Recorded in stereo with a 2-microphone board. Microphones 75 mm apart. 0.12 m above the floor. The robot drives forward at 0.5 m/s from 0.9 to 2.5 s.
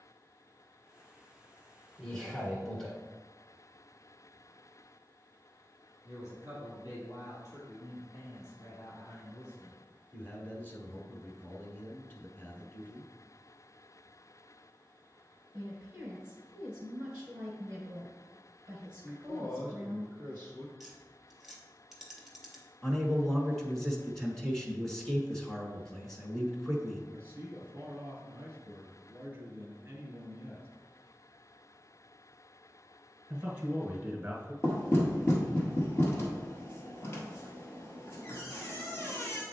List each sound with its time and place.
2.0 s a man speaking: 10° left (ahead or behind), 1.9 m
6.0 s a man speaking: 55° left (ahead or behind), 2.5 m
10.1 s a man speaking: 30° left (ahead or behind), 1.3 m
15.5 s a woman speaking: 15° right (ahead or behind), 1.5 m
19.0 s a man speaking: 30° left (ahead or behind), 3 m
20.8 s tapping: 5° right (ahead or behind), 1.4 m
22.8 s a man speaking: 5° left (ahead or behind), 1.3 m
27.1 s a man speaking: 25° right (ahead or behind), 1.7 m
33.3 s a man speaking: 15° right (ahead or behind), 1.6 m
34.6 s knocking: 35° left (ahead or behind), 1.6 m